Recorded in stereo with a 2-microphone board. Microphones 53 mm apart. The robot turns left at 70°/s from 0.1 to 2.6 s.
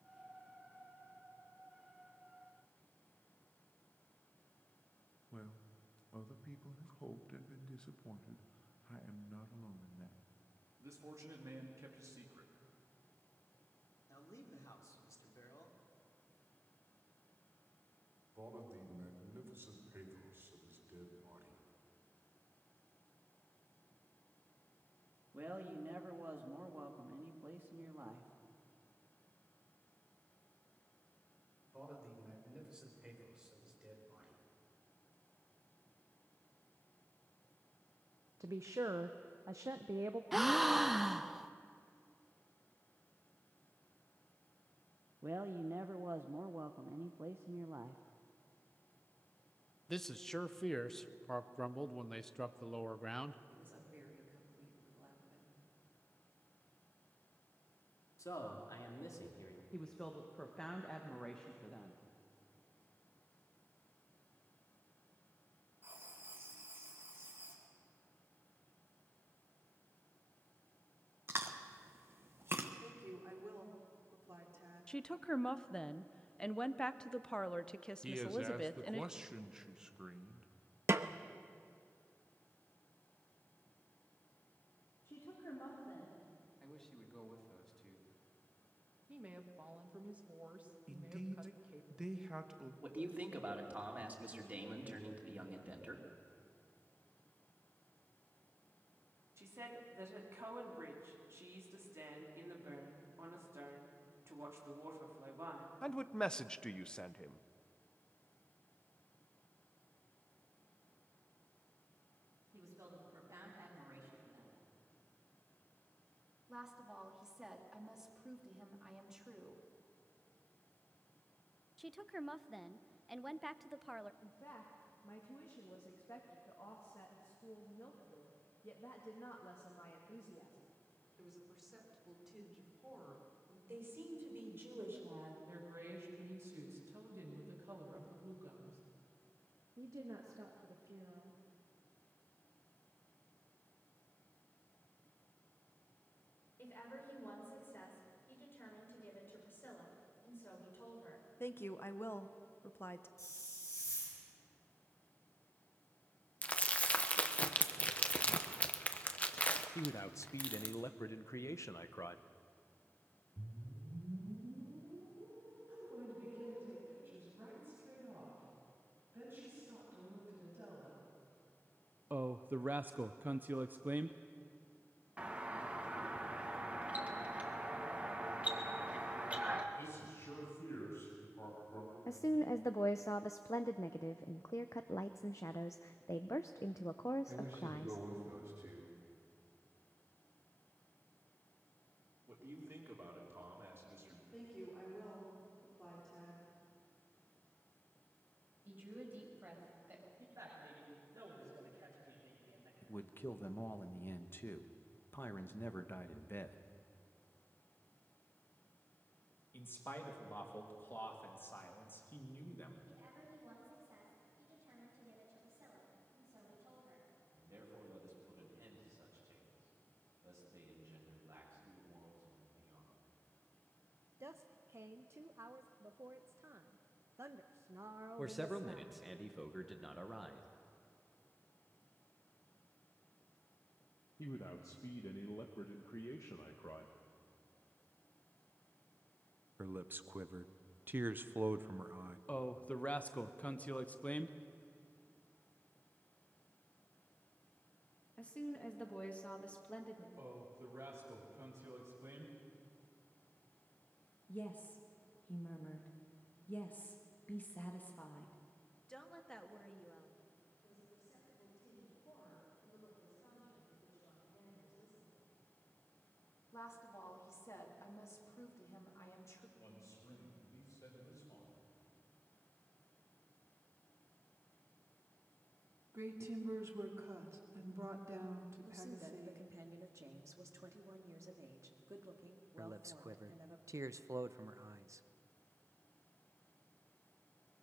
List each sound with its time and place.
5.3 s a man speaking: 15° left (ahead or behind), 1.1 m
10.8 s a man speaking: 70° right (ahead or behind), 3 m
14.1 s a man speaking: 85° left, 2.5 m
18.4 s a man speaking: 50° right (ahead or behind), 3.5 m
25.3 s a man speaking: 45° right (ahead or behind), 1.7 m
31.7 s a man speaking: 15° right (ahead or behind), 4.5 m
38.4 s a woman speaking: 65° right (ahead or behind), 0.7 m
40.3 s a gasp: 5° right (ahead or behind), 0.7 m
45.2 s a man speaking: 50° right (ahead or behind), 0.7 m
49.9 s a man speaking: 10° left (ahead or behind), 0.8 m
53.5 s a woman speaking: 40° right (ahead or behind), 4 m
58.2 s a man speaking: 80° left, 2.5 m
59.7 s a woman speaking: 15° left (ahead or behind), 1.5 m
65.8 s writing: 50° right (ahead or behind), 4 m
71.3 s chewing: 50° right (ahead or behind), 1.2 m
72.8 s a woman speaking: 55° right (ahead or behind), 3.5 m
74.9 s a woman speaking: 15° left (ahead or behind), 0.7 m
78.0 s a man speaking: 10° right (ahead or behind), 1.1 m
80.9 s a snare drum: 55° right (ahead or behind), 0.7 m
85.0 s a woman speaking: 80° left, 3.5 m
86.6 s a man speaking: 10° left (ahead or behind), 2 m
89.1 s a woman speaking: 25° right (ahead or behind), 1.8 m
90.9 s a man speaking: 10° right (ahead or behind), 1.1 m
92.8 s a man speaking: 30° right (ahead or behind), 2.5 m
99.4 s a woman speaking: 55° right (ahead or behind), 3.5 m
105.8 s a man speaking: 15° left (ahead or behind), 0.6 m
112.5 s a woman speaking: 85° right, 6.5 m
116.5 s a woman speaking: 10° right (ahead or behind), 2.5 m
121.8 s a woman speaking: centre (ahead or behind), 0.6 m
124.2 s a woman speaking: 65° left (ahead or behind), 2 m
131.2 s a woman speaking: 5° right (ahead or behind), 3.5 m
133.7 s a woman speaking: 45° right (ahead or behind), 4 m
135.5 s a woman speaking: 70° right (ahead or behind), 5 m
139.8 s a woman speaking: 85° right, 1.5 m
146.6 s a woman speaking: 45° left (ahead or behind), 5 m
151.4 s a woman speaking: 45° left (ahead or behind), 1.0 m
153.2 s a hiss: 75° left (ahead or behind), 5 m
156.4 s crumpling: 25° left (ahead or behind), 1.0 m
159.8 s a man speaking: 70° left (ahead or behind), 0.8 m
163.4 s a whoosh: 75° right (ahead or behind), 5 m
165.7 s a woman speaking: 45° right (ahead or behind), 9 m
172.1 s a man speaking: 35° right (ahead or behind), 0.6 m
175.2 s a doorbell: 25° right (ahead or behind), 1.7 m
179.8 s a man speaking: 55° left (ahead or behind), 7 m
182.1 s a woman speaking: 70° left (ahead or behind), 0.6 m
187.3 s a man speaking: 65° right (ahead or behind), 3.5 m
192.3 s a man speaking: 50° right (ahead or behind), 3.5 m
194.3 s a woman speaking: 10° left (ahead or behind), 4 m
198.7 s a woman speaking: 35° right (ahead or behind), 5.5 m
200.2 s a man speaking: 90° right, 6 m
202.8 s a man speaking: 45° left (ahead or behind), 1.0 m
209.5 s a man speaking: 45° left (ahead or behind), 2.5 m
212.9 s a woman speaking: 55° right (ahead or behind), 7 m
217.3 s a man speaking: 70° right (ahead or behind), 6.5 m
224.2 s a woman speaking: 55° right (ahead or behind), 0.7 m
228.2 s a man speaking: centre (ahead or behind), 1.0 m
234.2 s a man speaking: 75° left (ahead or behind), 1.1 m
239.6 s a man speaking: 40° right (ahead or behind), 0.7 m
242.3 s a man speaking: 30° left (ahead or behind), 0.8 m
248.2 s a woman speaking: 25° left (ahead or behind), 1.7 m
250.2 s a man speaking: 75° right (ahead or behind), 5.5 m
254.3 s a woman speaking: 35° left (ahead or behind), 1.4 m
258.9 s a woman speaking: 15° left (ahead or behind), 1.8 m
260.6 s a woman speaking: 80° left, 6 m
266.5 s a woman speaking: 65° left (ahead or behind), 3 m
269.6 s a man speaking: 85° left, 6 m
275.9 s a woman speaking: 65° right (ahead or behind), 2.5 m
278.6 s a woman speaking: 70° right (ahead or behind), 2.0 m
282.6 s a man speaking: 70° right (ahead or behind), 0.6 m